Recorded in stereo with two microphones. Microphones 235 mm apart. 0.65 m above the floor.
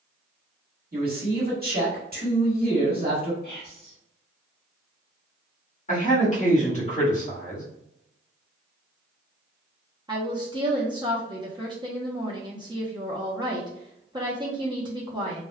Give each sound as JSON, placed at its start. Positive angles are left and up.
{"t": 0.9, "sound": "a man speaking", "side_deg": -40, "distance_m": 1.5}
{"t": 3.4, "sound": "whispering", "side_deg": 45, "distance_m": 1.2}
{"t": 5.9, "sound": "a man speaking", "side_deg": 35, "distance_m": 1.4}
{"t": 10.1, "sound": "a woman speaking", "side_deg": -20, "distance_m": 0.8}